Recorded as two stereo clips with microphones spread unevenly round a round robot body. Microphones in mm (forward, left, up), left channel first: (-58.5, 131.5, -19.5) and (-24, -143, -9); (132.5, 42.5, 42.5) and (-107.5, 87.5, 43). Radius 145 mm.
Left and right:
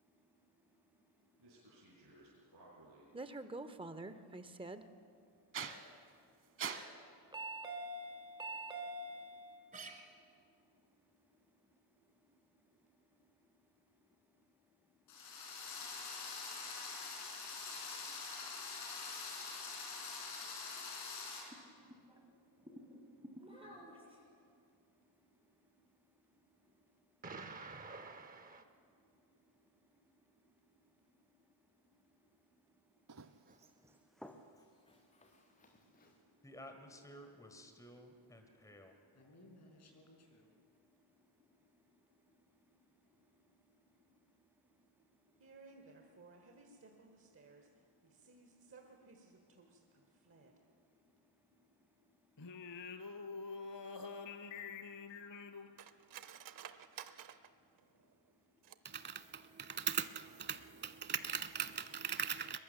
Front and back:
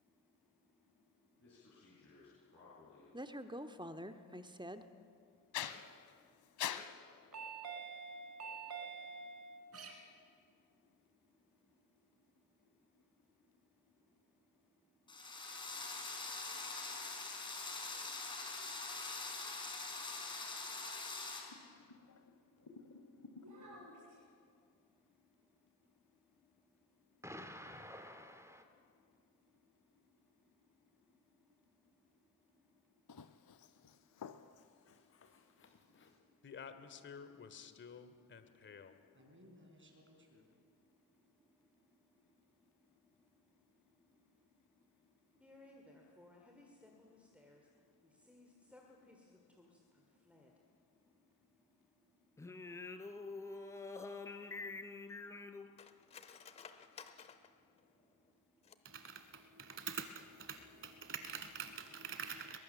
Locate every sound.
1.4 s a man speaking: 65° right, 6.5 m
3.1 s a woman speaking: 140° right, 0.8 m
5.5 s a whoosh: 30° right, 1.1 m
7.3 s a chime: 160° right, 1.3 m
9.7 s a guitar: 145° right, 2 m
15.1 s a drill: 60° left, 5 m
21.5 s boiling: 5° right, 1.8 m
23.4 s a child speaking: 155° right, 6.5 m
27.2 s an explosion: 120° right, 1.0 m
33.1 s running footsteps: 45° right, 1.1 m; by 36.2 s 35° left, 3.5 m
36.4 s a man speaking: 20° left, 1.6 m
39.1 s a man speaking: 130° left, 4.5 m
45.4 s a woman speaking: 110° right, 1.6 m
52.4 s singing: 70° left, 1.5 m
55.8 s cutlery clinking: 75° right, 0.8 m
58.9 s typing on a keyboard: 140° right, 0.8 m